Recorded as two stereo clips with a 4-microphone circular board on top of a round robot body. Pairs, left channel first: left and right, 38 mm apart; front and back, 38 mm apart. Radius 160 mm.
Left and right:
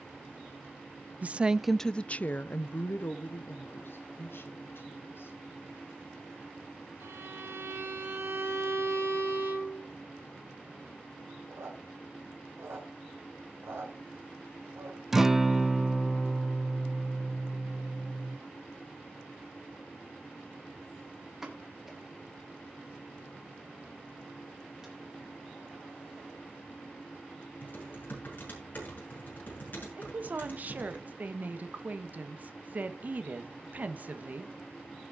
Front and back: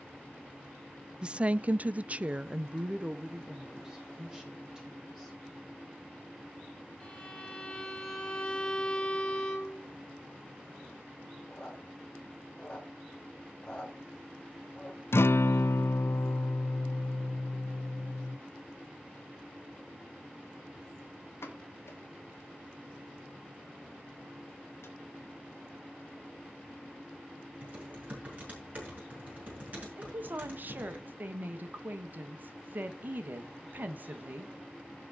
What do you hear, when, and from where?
1.2 s a woman speaking: 120° right, 0.5 m; by 5.4 s 105° left, 2 m
7.0 s a violin: 70° right, 1.9 m
11.5 s a squeak: 70° right, 4 m
15.1 s a guitar: 5° right, 0.6 m
21.4 s a pop: 10° right, 1.6 m
27.6 s typing on a keyboard: 135° left, 5 m
30.0 s a woman speaking: 135° right, 1.1 m